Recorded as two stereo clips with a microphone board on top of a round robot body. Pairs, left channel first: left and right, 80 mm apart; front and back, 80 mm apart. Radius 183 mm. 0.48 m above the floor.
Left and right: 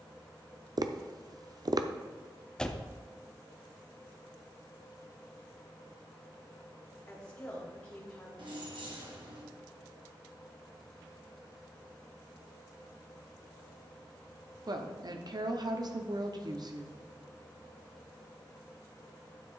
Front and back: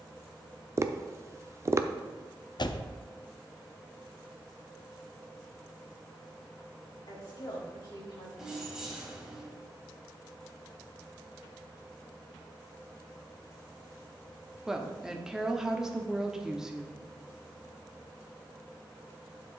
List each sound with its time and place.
0.8 s tapping: 125° right, 0.7 m
2.6 s a door slam: 10° left, 0.8 m
7.1 s a woman speaking: 15° left, 4 m
8.4 s keys jangling: 95° right, 2.5 m
14.7 s a woman speaking: 95° right, 1.3 m